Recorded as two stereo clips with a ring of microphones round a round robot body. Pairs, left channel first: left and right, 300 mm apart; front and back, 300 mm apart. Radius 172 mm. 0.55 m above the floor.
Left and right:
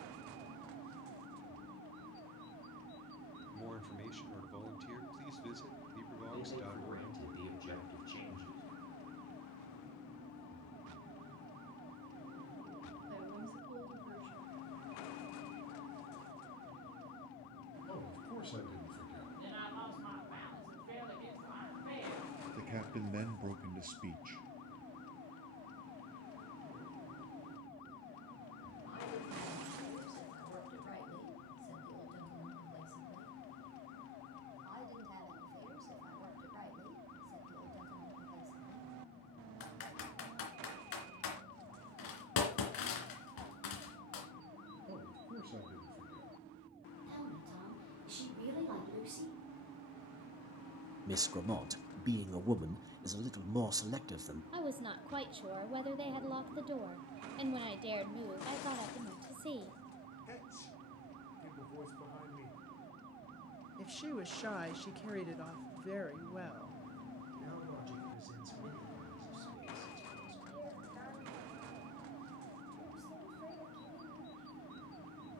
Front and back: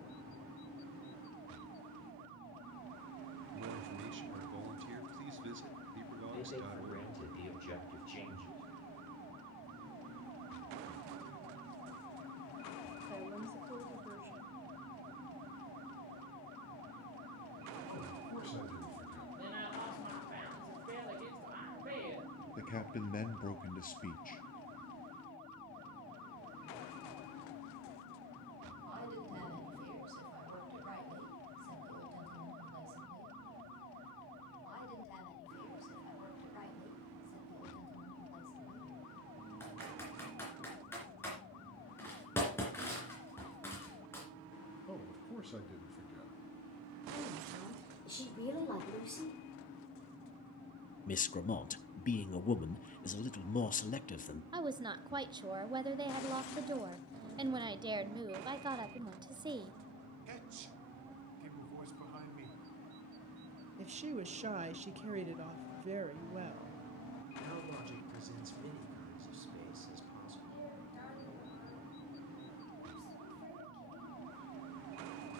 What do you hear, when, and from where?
3.5 s a man speaking: straight behind, 1.1 m
6.3 s a man speaking: 15° left, 6.5 m
13.1 s a woman speaking: 105° right, 1.5 m
17.9 s a man speaking: 15° left, 5 m
19.4 s a woman speaking: 125° right, 3 m
22.6 s a man speaking: 45° right, 0.7 m
28.9 s a woman speaking: 145° left, 3.5 m
34.6 s a woman speaking: 10° right, 4 m
39.6 s typing on a keyboard: 85° left, 3 m
44.9 s a man speaking: 90° right, 1.3 m
47.1 s a woman speaking: 75° right, 2.5 m
51.1 s a man speaking: 25° right, 0.7 m
54.5 s a woman speaking: 130° right, 0.7 m
60.3 s a man speaking: 170° left, 1.4 m
63.8 s a woman speaking: straight behind, 0.6 m
67.4 s a man speaking: 135° right, 2 m
70.5 s a woman speaking: straight ahead, 4.5 m